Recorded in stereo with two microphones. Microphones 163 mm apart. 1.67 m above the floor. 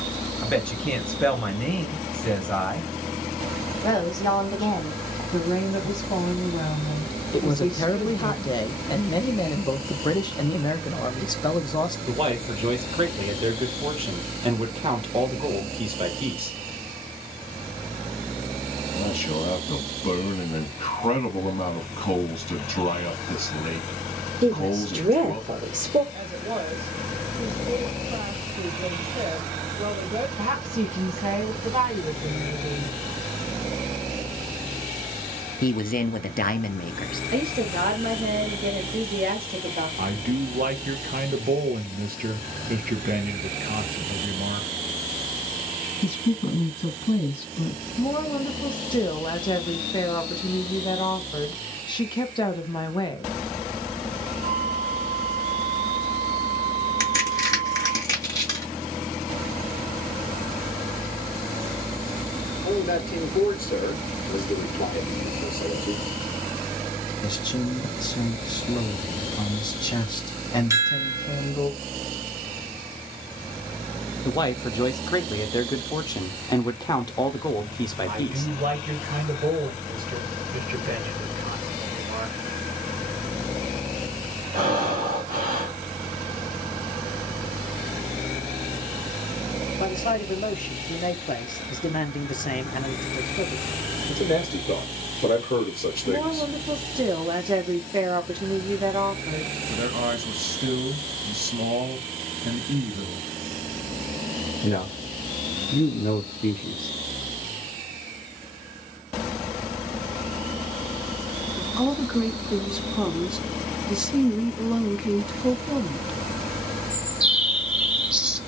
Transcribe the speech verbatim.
I bet you can't spell my name, says I. Rose yawned again. The rain that was falling around them. It was a terribly hot day, and many men in both the British and the American armies fell exhausted. The wife rejoiced greatly at their good fortune, and would count all the gold piece by piece. I shall have to burn an incredible amount of coals to dry up this lake. It coals was dreadfully sport. As it was, his old class then said, well, the good, perhaps you can say what the value of them may be. He was in with the diamond makers. I used to nod my head and get enthusiastic about it. I do like your kind of bowling, mister, Mister Benyon would constantly remark. This frequently took place, but more wonderful still, at every fair opportunity that offered, she kept out of my way. Only that tin cord, sir, was the reply of the youthful salesman. His chin sank slowly upon his chest, and the tin candle... The wife rejoiced greatly at their good fortune, and would count all the gold piece by piece. I do like your kind of bowling, mister, Mister Benyon would constantly remark. By the side of emotion, Brunet Place was demanding the same analytical study. It's a nasty thought, but I've heard of such things. More wonderful still, at every fair opportunity that offered. For their eyes were still and small and evil. Yeah, you know species. Of all the great fool's promised, the scenery alone came to fulfillment.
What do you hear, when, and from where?
0.4 s a man speaking: 5° left (ahead or behind), 1.2 m
3.8 s a woman speaking: 25° left (ahead or behind), 1.5 m
5.3 s a woman speaking: 35° left (ahead or behind), 1.6 m
7.3 s a woman speaking: 30° left (ahead or behind), 0.5 m
12.1 s a man speaking: 35° right (ahead or behind), 1.4 m
18.9 s a man speaking: 40° left (ahead or behind), 1.9 m
24.4 s a woman speaking: 50° right (ahead or behind), 1.6 m
26.1 s a woman speaking: 40° right (ahead or behind), 1.0 m
30.4 s a woman speaking: 50° right (ahead or behind), 1.8 m
35.6 s a man speaking: 65° left (ahead or behind), 0.5 m
37.3 s a woman speaking: 70° right (ahead or behind), 1.5 m
40.0 s a man speaking: 65° right (ahead or behind), 0.8 m
46.0 s a woman speaking: 40° left (ahead or behind), 1.9 m
48.0 s a woman speaking: 30° left (ahead or behind), 0.9 m
54.4 s a flute: 60° right (ahead or behind), 0.5 m
57.0 s a crack: 25° left (ahead or behind), 1.8 m
62.6 s a man speaking: 65° left (ahead or behind), 1.2 m
67.2 s a man speaking: 30° left (ahead or behind), 0.9 m
70.7 s a chime: 20° right (ahead or behind), 1.0 m
74.2 s a man speaking: 25° left (ahead or behind), 0.6 m
78.1 s a man speaking: 60° right (ahead or behind), 1.7 m
84.5 s breathing: 55° right (ahead or behind), 1.7 m
89.8 s a man speaking: 55° left (ahead or behind), 0.6 m
94.1 s a man speaking: 75° left (ahead or behind), 1.3 m
96.1 s a woman speaking: 30° right (ahead or behind), 1.1 m
99.7 s a man speaking: 85° right, 1.4 m
104.6 s a man speaking: 55° left (ahead or behind), 0.9 m
111.6 s a woman speaking: 5° right (ahead or behind), 0.5 m
116.9 s a bird: 5° right (ahead or behind), 0.6 m